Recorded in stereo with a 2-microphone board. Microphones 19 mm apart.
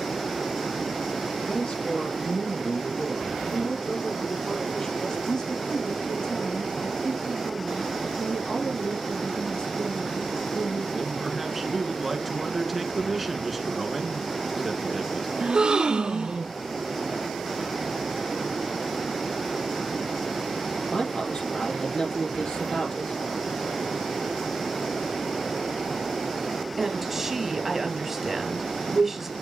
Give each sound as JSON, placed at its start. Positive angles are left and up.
{"t": 1.5, "sound": "a woman speaking", "side_deg": 60, "distance_m": 4.5}
{"t": 3.5, "sound": "a woman speaking", "side_deg": 35, "distance_m": 3.0}
{"t": 5.3, "sound": "a woman speaking", "side_deg": 50, "distance_m": 5.5}
{"t": 10.9, "sound": "a man speaking", "side_deg": 0, "distance_m": 1.1}
{"t": 15.4, "sound": "a gasp", "side_deg": -50, "distance_m": 1.3}
{"t": 20.9, "sound": "a man speaking", "side_deg": 50, "distance_m": 3.5}
{"t": 26.8, "sound": "a woman speaking", "side_deg": -10, "distance_m": 3.0}